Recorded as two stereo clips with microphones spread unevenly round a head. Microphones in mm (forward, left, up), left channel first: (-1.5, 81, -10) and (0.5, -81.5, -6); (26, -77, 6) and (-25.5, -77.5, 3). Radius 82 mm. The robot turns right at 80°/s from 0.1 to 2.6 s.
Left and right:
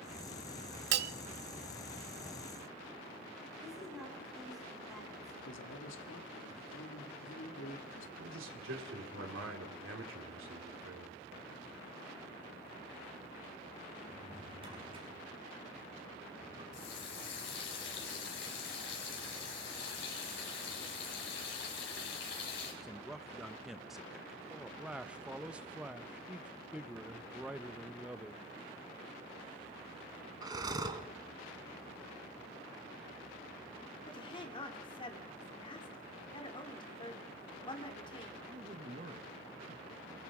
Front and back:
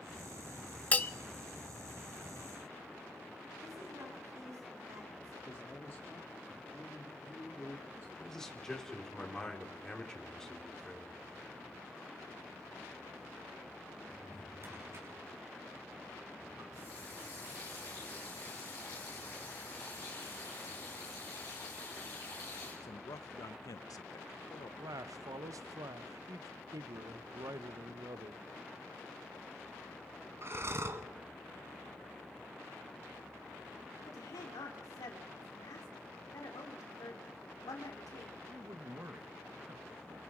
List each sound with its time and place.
0.9 s a bell: 65° right, 0.9 m; by 1.1 s 45° right, 0.9 m
3.6 s a woman speaking: straight behind, 8.5 m
5.5 s a man speaking: 75° left, 2.5 m
8.2 s a man speaking: 80° right, 4.5 m
14.1 s a drawer: 150° right, 7 m
16.7 s a running tap: 70° left, 5 m
22.8 s a man speaking: straight ahead, 0.8 m
24.8 s a man speaking: 175° right, 0.7 m
30.4 s breathing: 155° right, 1.8 m
34.1 s a woman speaking: 30° left, 2.5 m
38.5 s a man speaking: 140° right, 1.5 m